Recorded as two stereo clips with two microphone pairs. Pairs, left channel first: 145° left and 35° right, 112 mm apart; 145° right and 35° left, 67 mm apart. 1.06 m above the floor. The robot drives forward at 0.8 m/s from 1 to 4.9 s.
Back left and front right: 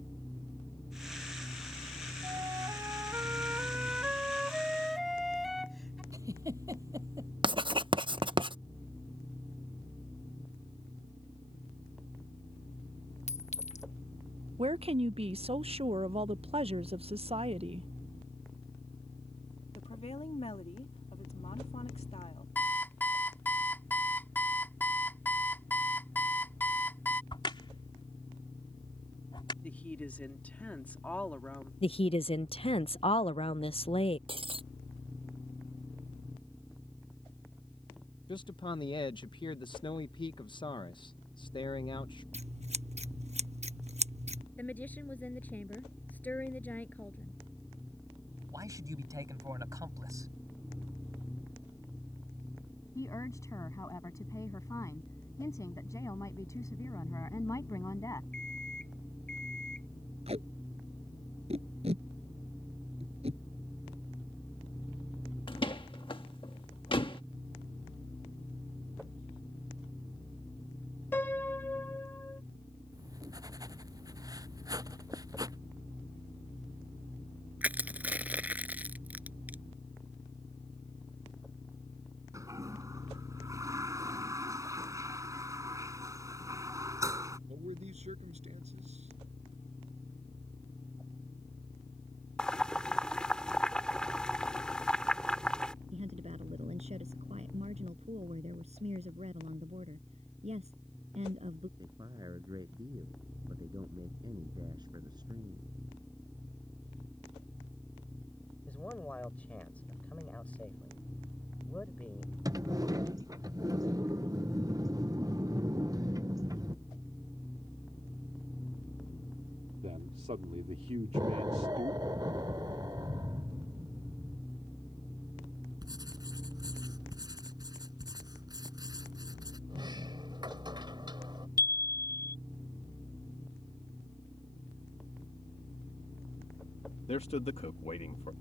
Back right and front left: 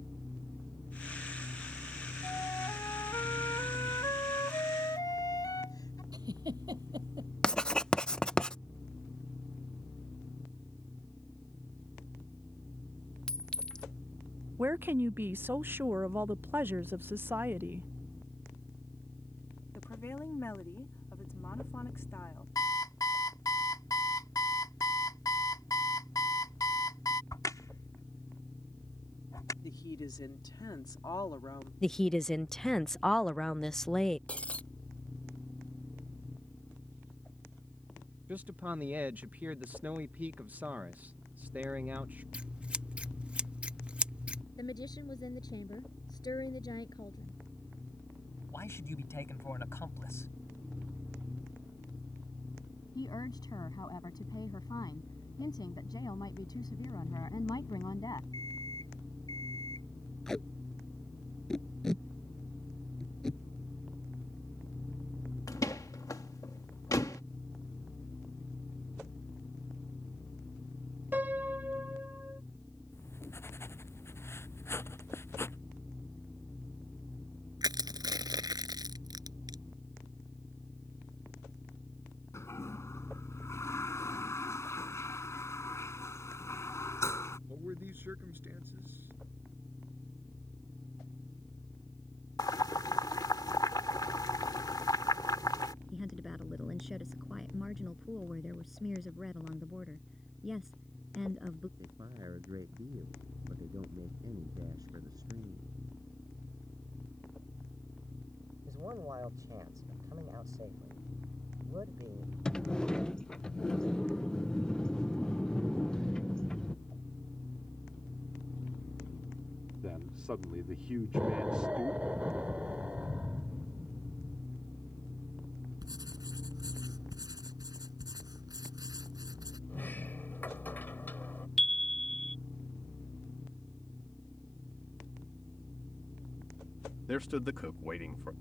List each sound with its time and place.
2.2 s a flute: 90° right; by 6.0 s 125° right
6.1 s a giggle: 25° left
7.4 s writing: 70° right
13.3 s a clink: 140° left
14.6 s a woman speaking: 20° right
19.8 s a woman speaking: 165° left
22.6 s an alarm clock: 145° right
27.3 s a crack: 170° right
29.6 s a woman speaking: 140° right
31.8 s a woman speaking: 135° left
34.3 s breaking glass: 70° right
38.3 s a man speaking: 100° left
42.3 s scissors: 35° right
44.6 s a woman speaking: 140° right
48.5 s a man speaking: 95° right
53.0 s a woman speaking: 150° right
58.3 s an alarm clock: 135° right
60.3 s tape being pulled: 60° right
65.5 s a door slam: 175° right
71.1 s a piano: 85° left
72.9 s writing: 95° right
77.6 s crushing: 40° left
82.3 s a toilet flushing: 95° right
87.5 s a man speaking: 20° right
92.4 s boiling: 135° right
95.9 s a woman speaking: 50° right
101.8 s a man speaking: 15° left
108.7 s a man speaking: 70° left
112.5 s a sliding door: 70° right
119.8 s a man speaking: 40° right
121.1 s an explosion: 15° right
125.8 s writing: 20° left
129.7 s a sliding door: 85° right
131.6 s a chime: 65° right
137.1 s a man speaking: 130° left